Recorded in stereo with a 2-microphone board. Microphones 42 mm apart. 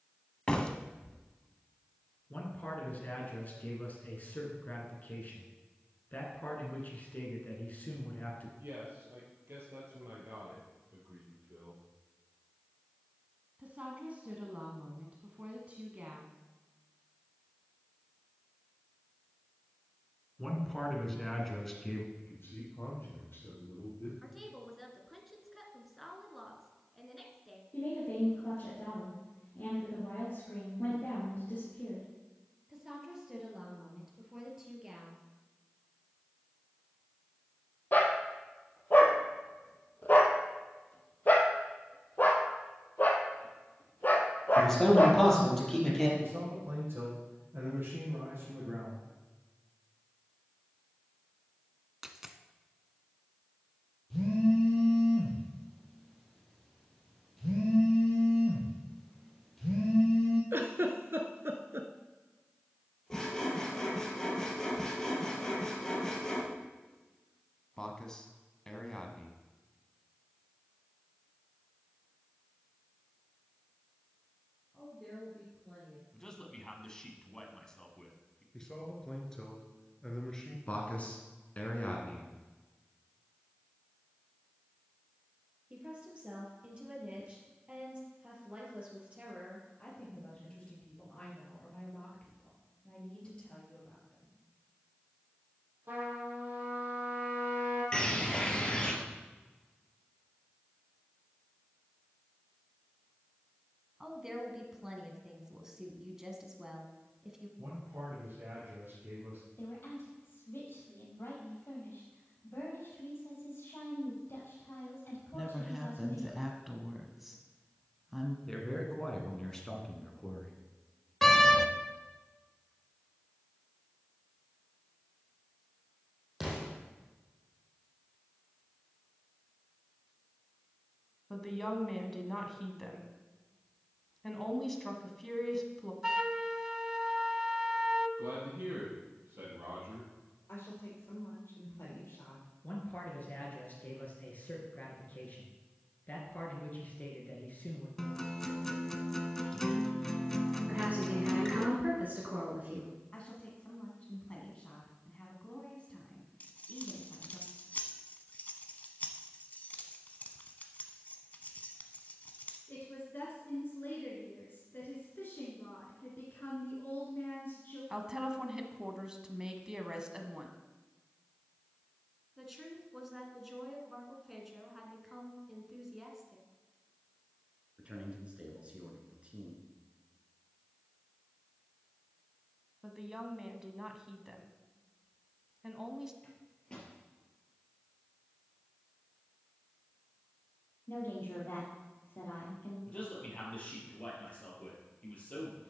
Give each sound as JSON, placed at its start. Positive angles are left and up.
{"t": 0.5, "sound": "a door slam", "side_deg": 20, "distance_m": 1.0}
{"t": 2.3, "sound": "a man speaking", "side_deg": 45, "distance_m": 2.5}
{"t": 8.6, "sound": "a man speaking", "side_deg": -70, "distance_m": 4.0}
{"t": 13.6, "sound": "a woman speaking", "side_deg": -35, "distance_m": 1.3}
{"t": 20.4, "sound": "a man speaking", "side_deg": 5, "distance_m": 2.5}
{"t": 22.1, "sound": "a man speaking", "side_deg": 65, "distance_m": 4.5}
{"t": 24.2, "sound": "a woman speaking", "side_deg": 5, "distance_m": 2.0}
{"t": 27.7, "sound": "a woman speaking", "side_deg": 50, "distance_m": 4.0}
{"t": 32.7, "sound": "a woman speaking", "side_deg": -15, "distance_m": 3.0}
{"t": 37.9, "sound": "a dog barking", "side_deg": 45, "distance_m": 1.5}
{"t": 44.6, "sound": "a man speaking", "side_deg": 10, "distance_m": 4.0}
{"t": 46.2, "sound": "a man speaking", "side_deg": -70, "distance_m": 5.0}
{"t": 52.0, "sound": "a dropped coin", "side_deg": -10, "distance_m": 0.7}
{"t": 54.1, "sound": "a phone buzzing", "side_deg": 10, "distance_m": 3.0}
{"t": 60.5, "sound": "a giggle", "side_deg": -70, "distance_m": 1.1}
{"t": 63.1, "sound": "sawing", "side_deg": 10, "distance_m": 3.0}
{"t": 67.8, "sound": "a man speaking", "side_deg": 15, "distance_m": 1.3}
{"t": 74.7, "sound": "a woman speaking", "side_deg": 5, "distance_m": 3.0}
{"t": 76.1, "sound": "a man speaking", "side_deg": 15, "distance_m": 1.6}
{"t": 78.5, "sound": "a man speaking", "side_deg": 10, "distance_m": 2.5}
{"t": 80.7, "sound": "a man speaking", "side_deg": 35, "distance_m": 2.0}
{"t": 85.7, "sound": "a woman speaking", "side_deg": -30, "distance_m": 3.5}
{"t": 89.8, "sound": "a woman speaking", "side_deg": 30, "distance_m": 4.5}
{"t": 95.9, "sound": "a trumpet", "side_deg": -60, "distance_m": 4.5}
{"t": 97.9, "sound": "a bird", "side_deg": 20, "distance_m": 1.9}
{"t": 104.0, "sound": "a woman speaking", "side_deg": -15, "distance_m": 1.8}
{"t": 107.6, "sound": "a man speaking", "side_deg": -65, "distance_m": 4.5}
{"t": 109.6, "sound": "a woman speaking", "side_deg": 80, "distance_m": 5.0}
{"t": 115.3, "sound": "a woman speaking", "side_deg": -5, "distance_m": 1.0}
{"t": 118.5, "sound": "a man speaking", "side_deg": 15, "distance_m": 2.0}
{"t": 121.2, "sound": "a door slam", "side_deg": 10, "distance_m": 0.7}
{"t": 126.4, "sound": "an explosion", "side_deg": -5, "distance_m": 3.5}
{"t": 131.3, "sound": "a woman speaking", "side_deg": 5, "distance_m": 1.5}
{"t": 136.0, "sound": "a flute", "side_deg": -15, "distance_m": 0.6}
{"t": 138.2, "sound": "a man speaking", "side_deg": -70, "distance_m": 5.5}
{"t": 140.5, "sound": "a woman speaking", "side_deg": 75, "distance_m": 4.5}
{"t": 142.6, "sound": "a man speaking", "side_deg": 40, "distance_m": 2.5}
{"t": 148.0, "sound": "a guitar", "side_deg": 10, "distance_m": 1.0}
{"t": 150.7, "sound": "a woman speaking", "side_deg": -45, "distance_m": 2.0}
{"t": 153.1, "sound": "a woman speaking", "side_deg": 30, "distance_m": 1.8}
{"t": 156.4, "sound": "keys jangling", "side_deg": 40, "distance_m": 1.1}
{"t": 162.7, "sound": "a woman speaking", "side_deg": 55, "distance_m": 2.5}
{"t": 167.9, "sound": "a woman speaking", "side_deg": -20, "distance_m": 1.2}
{"t": 172.4, "sound": "a woman speaking", "side_deg": -5, "distance_m": 2.0}
{"t": 177.8, "sound": "a man speaking", "side_deg": -30, "distance_m": 2.5}
{"t": 182.8, "sound": "a woman speaking", "side_deg": -15, "distance_m": 1.1}
{"t": 186.2, "sound": "a microwave", "side_deg": 25, "distance_m": 4.0}
{"t": 190.9, "sound": "a woman speaking", "side_deg": 60, "distance_m": 4.0}
{"t": 192.9, "sound": "a man speaking", "side_deg": 35, "distance_m": 4.5}